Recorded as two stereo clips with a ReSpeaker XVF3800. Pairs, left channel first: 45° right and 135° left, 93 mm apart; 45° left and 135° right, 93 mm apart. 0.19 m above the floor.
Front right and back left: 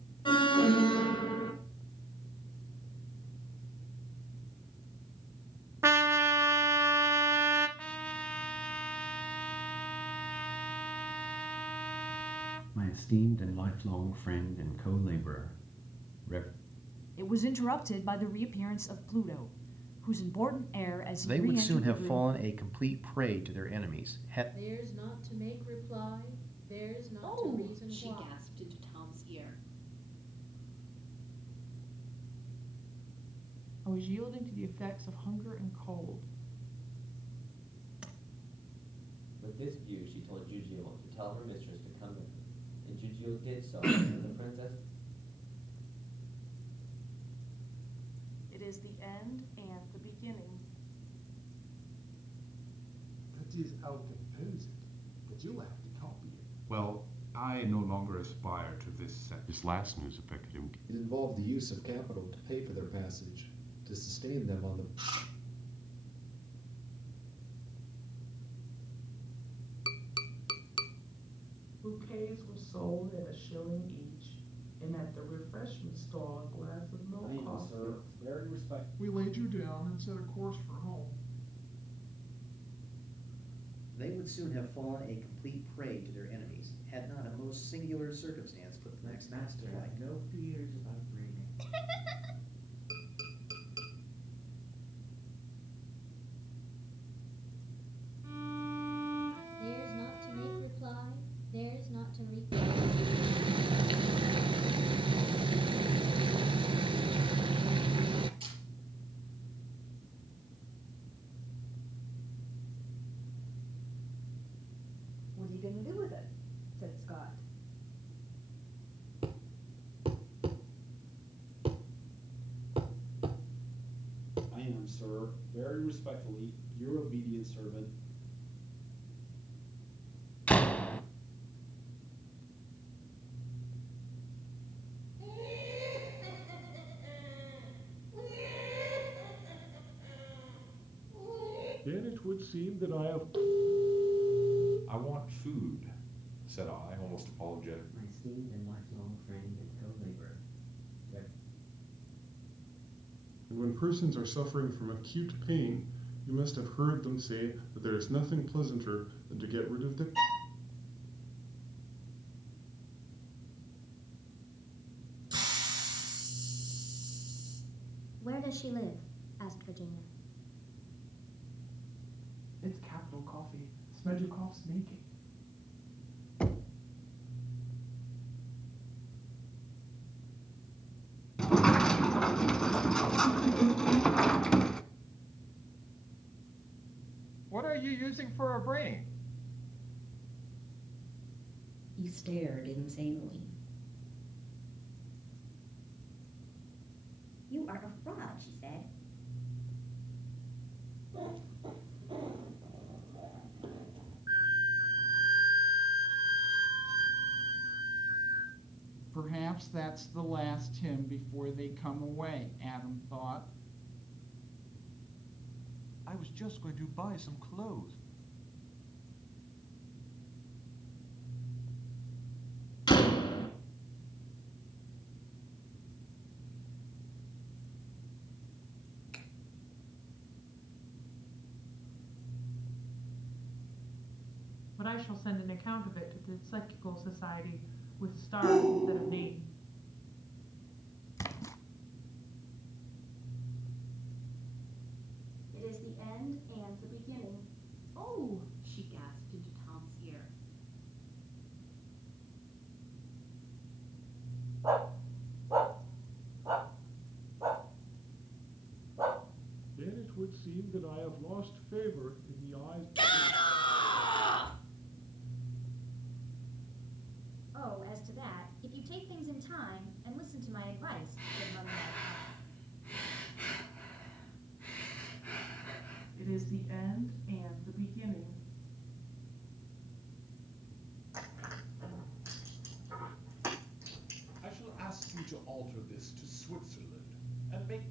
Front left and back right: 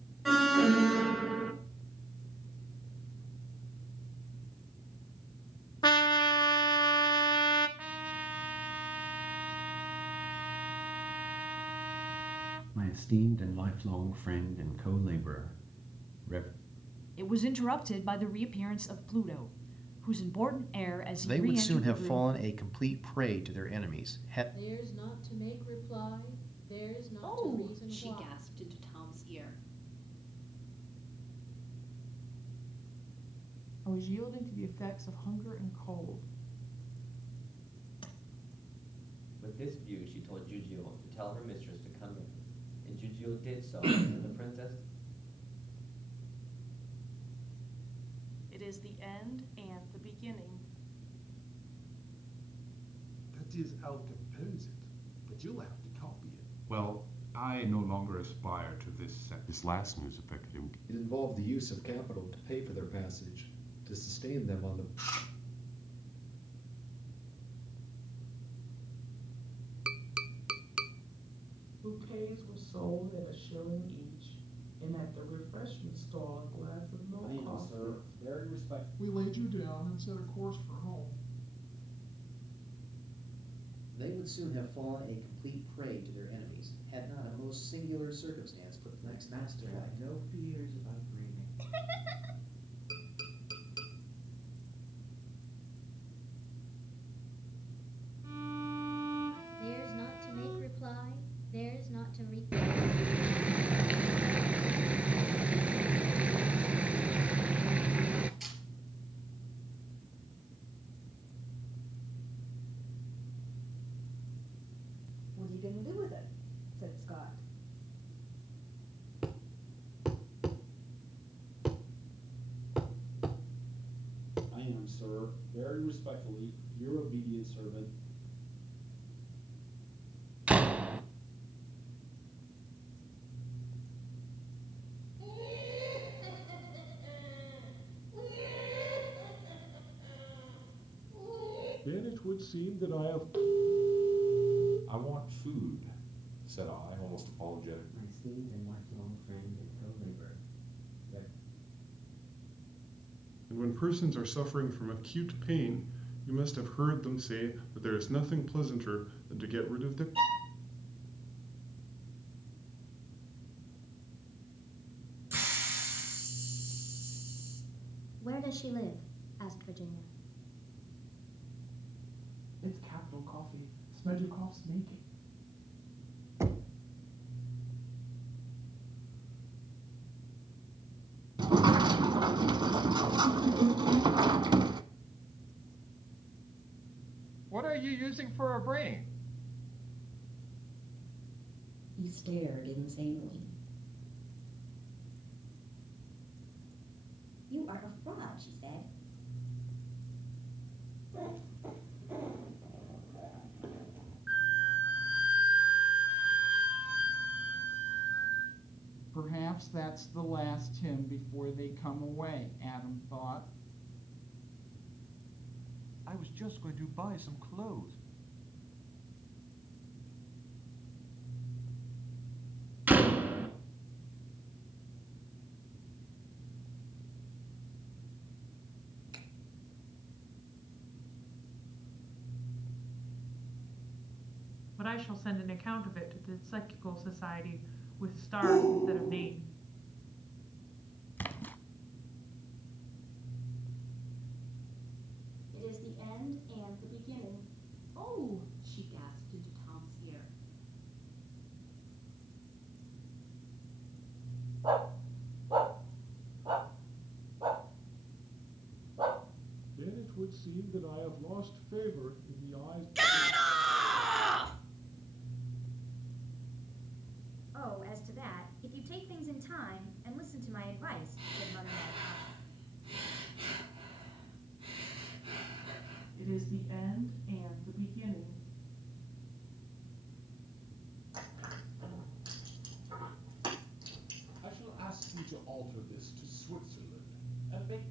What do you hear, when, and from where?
0.2 s an alarm: 45° right, 1.6 m
5.8 s a trumpet: 80° left, 1.0 m
7.8 s a trumpet: 95° right, 0.8 m
12.8 s a man speaking: 90° right, 1.3 m
17.2 s a woman speaking: 25° right, 1.1 m
21.2 s a man speaking: 120° left, 1.0 m
24.5 s a woman speaking: 80° left, 3.5 m
27.2 s a woman speaking: 135° left, 4.5 m
33.9 s a woman speaking: 70° left, 1.6 m
38.0 s tapping: 55° left, 2.5 m
39.4 s a man speaking: 130° left, 5 m
43.8 s throat clearing: 130° right, 6 m
48.5 s a woman speaking: 45° right, 1.4 m
53.3 s a man speaking: 130° left, 1.8 m
56.7 s a man speaking: 175° left, 1.9 m
59.5 s a man speaking: 75° left, 1.1 m
60.9 s a man speaking: 100° left, 3.5 m
65.0 s chewing: 110° left, 4 m
69.9 s tapping: 55° right, 0.5 m
71.8 s a woman speaking: 125° right, 8 m
77.2 s a man speaking: 175° right, 5 m
79.0 s a woman speaking: 25° left, 3 m
83.9 s a man speaking: 115° right, 4 m
89.0 s a man speaking: 170° right, 2.5 m
91.6 s laughter: 150° right, 1.2 m
92.9 s tapping: 90° left, 3 m
98.2 s a violin: straight behind, 2.5 m
99.6 s a woman speaking: 125° left, 3.5 m
102.5 s boiling: 150° left, 0.8 m
108.4 s a camera shutter: 135° left, 3.5 m
115.4 s a woman speaking: 170° right, 6 m
119.2 s a thud: 140° left, 1.7 m
124.5 s a man speaking: 145° right, 6 m
130.5 s a door slam: 90° right, 0.8 m
135.2 s laughter: 170° right, 4 m
141.8 s a man speaking: 70° left, 1.9 m
143.3 s a phone ringing: 155° left, 4.5 m
144.9 s a man speaking: 155° right, 3.5 m
147.9 s a man speaking: 175° right, 5 m
153.5 s a man speaking: 145° left, 2.5 m
160.2 s a violin: 135° right, 6.5 m
165.3 s a hiss: 160° left, 3 m
168.2 s a woman speaking: straight ahead, 1.9 m
172.6 s a woman speaking: 150° right, 7 m
176.4 s knocking: 115° right, 0.9 m
181.4 s a sliding door: 130° right, 0.6 m
187.5 s a woman speaking: 80° right, 1.0 m
192.0 s a woman speaking: 145° right, 4.5 m
197.5 s a woman speaking: 115° right, 4 m
201.1 s a cat meowing: 155° left, 3 m
204.3 s a flute: 150° left, 1.6 m
209.1 s a woman speaking: 40° left, 1.2 m
216.1 s a man speaking: 105° right, 1.1 m
222.9 s a door slam: 70° right, 2.0 m
229.1 s a finger snap: 125° right, 2.5 m
234.8 s a woman speaking: 40° right, 2.5 m
238.4 s a shout: 60° left, 1.1 m
241.2 s a splash: 15° right, 0.5 m
245.5 s a woman speaking: 170° right, 9 m
247.9 s a woman speaking: 165° right, 2.0 m
254.6 s a dog barking: 170° right, 4 m
259.8 s a man speaking: 160° right, 1.9 m
262.9 s a shout: 50° right, 2 m
267.5 s a woman speaking: 165° left, 3 m
271.2 s breathing: 120° right, 6 m
276.2 s a woman speaking: 165° right, 9 m
281.1 s crushing: 165° right, 6.5 m
284.4 s a man speaking: 140° right, 4 m